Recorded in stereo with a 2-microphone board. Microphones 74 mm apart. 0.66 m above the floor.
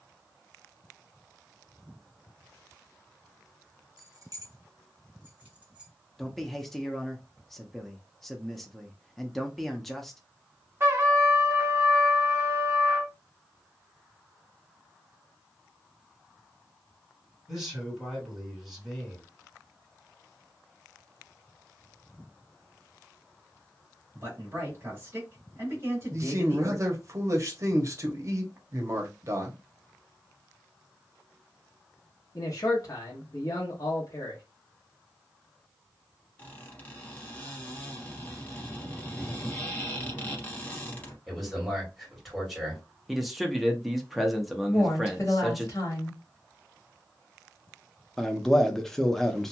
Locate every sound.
4.0 s keys jangling: 55° right (ahead or behind), 0.9 m; by 5.9 s 10° right (ahead or behind), 1.2 m
6.2 s a man speaking: 5° left (ahead or behind), 0.5 m
10.8 s a trumpet: 35° right (ahead or behind), 0.8 m
17.5 s a man speaking: centre (ahead or behind), 1.9 m
24.1 s a man speaking: 35° right (ahead or behind), 1.7 m
26.1 s a man speaking: 45° right (ahead or behind), 0.8 m
32.4 s a man speaking: 50° left (ahead or behind), 0.8 m
36.4 s a squeak: 20° left (ahead or behind), 0.8 m
41.3 s a man speaking: centre (ahead or behind), 1.7 m
43.1 s a man speaking: centre (ahead or behind), 0.6 m
44.7 s a woman speaking: 45° left (ahead or behind), 1.2 m
48.2 s a man speaking: 5° left (ahead or behind), 0.6 m